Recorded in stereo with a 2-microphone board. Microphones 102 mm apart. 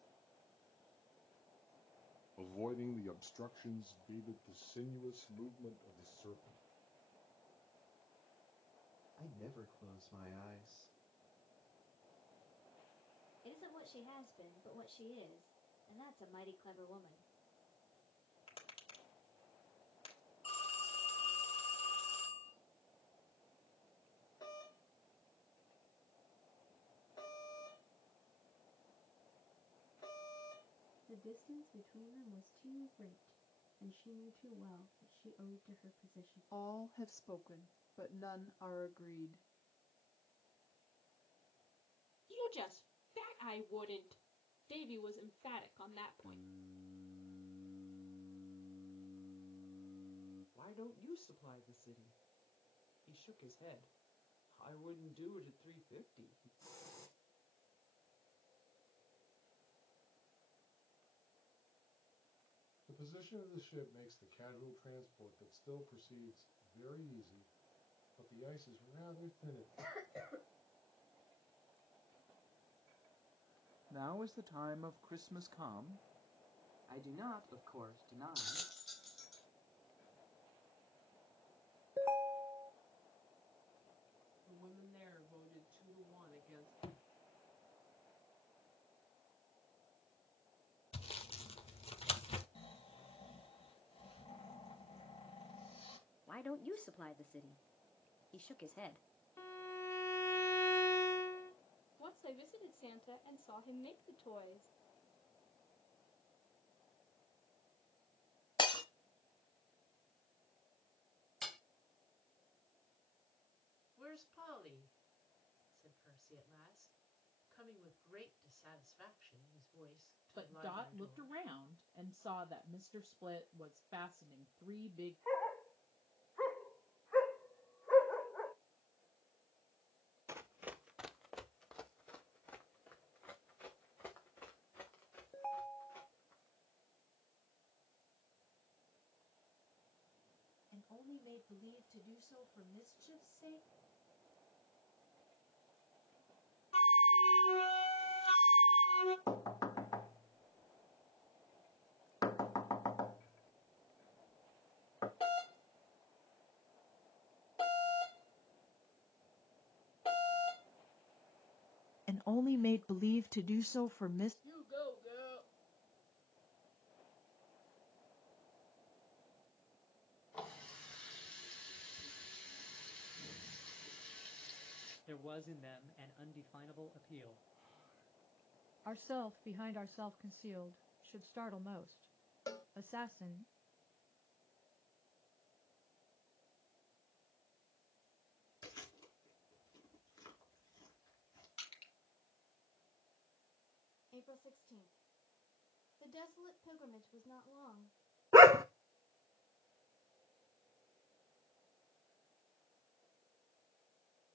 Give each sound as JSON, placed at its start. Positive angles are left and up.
{"t": 2.4, "sound": "a man speaking", "side_deg": 5, "distance_m": 1.1}
{"t": 9.2, "sound": "a man speaking", "side_deg": 5, "distance_m": 3.0}
{"t": 13.4, "sound": "a woman speaking", "side_deg": 60, "distance_m": 2.5}
{"t": 18.5, "sound": "tapping", "side_deg": 70, "distance_m": 3.5}
{"t": 20.4, "sound": "a phone ringing", "side_deg": 70, "distance_m": 2.5}
{"t": 24.4, "sound": "a doorbell", "side_deg": 40, "distance_m": 2.5}
{"t": 31.1, "sound": "a woman speaking", "side_deg": 15, "distance_m": 5.5}
{"t": 36.5, "sound": "a woman speaking", "side_deg": 30, "distance_m": 1.2}
{"t": 42.3, "sound": "a woman speaking", "side_deg": 70, "distance_m": 1.8}
{"t": 46.2, "sound": "singing", "side_deg": 5, "distance_m": 3.5}
{"t": 50.5, "sound": "a woman speaking", "side_deg": 65, "distance_m": 2.5}
{"t": 56.6, "sound": "a hiss", "side_deg": 35, "distance_m": 6.0}
{"t": 62.9, "sound": "a man speaking", "side_deg": 40, "distance_m": 3.5}
{"t": 69.8, "sound": "a cough", "side_deg": 0, "distance_m": 2.5}
{"t": 73.9, "sound": "a man speaking", "side_deg": -40, "distance_m": 0.9}
{"t": 76.9, "sound": "a man speaking", "side_deg": -35, "distance_m": 2.0}
{"t": 78.4, "sound": "a bell", "side_deg": 0, "distance_m": 2.5}
{"t": 82.0, "sound": "a ringtone", "side_deg": -20, "distance_m": 0.9}
{"t": 84.5, "sound": "a woman speaking", "side_deg": -15, "distance_m": 5.0}
{"t": 86.8, "sound": "a thud", "side_deg": 60, "distance_m": 1.3}
{"t": 90.9, "sound": "sawing", "side_deg": 75, "distance_m": 1.3}
{"t": 92.5, "sound": "snoring", "side_deg": 75, "distance_m": 3.0}
{"t": 96.3, "sound": "a woman speaking", "side_deg": 10, "distance_m": 1.2}
{"t": 99.4, "sound": "a violin", "side_deg": 25, "distance_m": 1.2}
{"t": 102.0, "sound": "a woman speaking", "side_deg": 60, "distance_m": 2.0}
{"t": 108.6, "sound": "breaking glass", "side_deg": 50, "distance_m": 2.5}
{"t": 111.4, "sound": "hammering", "side_deg": 5, "distance_m": 1.8}
{"t": 114.0, "sound": "a woman speaking", "side_deg": 0, "distance_m": 5.5}
{"t": 120.4, "sound": "a woman speaking", "side_deg": -35, "distance_m": 1.1}
{"t": 125.3, "sound": "a dog barking", "side_deg": 15, "distance_m": 0.9}
{"t": 130.3, "sound": "running footsteps", "side_deg": -25, "distance_m": 0.7}
{"t": 135.3, "sound": "a ringtone", "side_deg": 10, "distance_m": 1.2}
{"t": 140.7, "sound": "a woman speaking", "side_deg": 30, "distance_m": 6.0}
{"t": 146.7, "sound": "a flute", "side_deg": 80, "distance_m": 1.1}
{"t": 149.3, "sound": "knocking", "side_deg": 40, "distance_m": 1.0}
{"t": 155.2, "sound": "a doorbell", "side_deg": 60, "distance_m": 3.5}
{"t": 162.1, "sound": "a woman speaking", "side_deg": 25, "distance_m": 0.5}
{"t": 164.4, "sound": "a child speaking", "side_deg": 40, "distance_m": 2.0}
{"t": 170.3, "sound": "a running tap", "side_deg": 10, "distance_m": 3.5}
{"t": 175.1, "sound": "a man speaking", "side_deg": 10, "distance_m": 1.3}
{"t": 177.5, "sound": "whispering", "side_deg": -5, "distance_m": 4.5}
{"t": 178.8, "sound": "a woman speaking", "side_deg": -20, "distance_m": 0.8}
{"t": 182.5, "sound": "a cowbell", "side_deg": 35, "distance_m": 0.7}
{"t": 188.6, "sound": "chewing", "side_deg": 40, "distance_m": 4.5}
{"t": 191.6, "sound": "crushing", "side_deg": 85, "distance_m": 3.0}
{"t": 194.1, "sound": "a woman speaking", "side_deg": 50, "distance_m": 2.5}
{"t": 198.3, "sound": "a dog barking", "side_deg": -30, "distance_m": 0.8}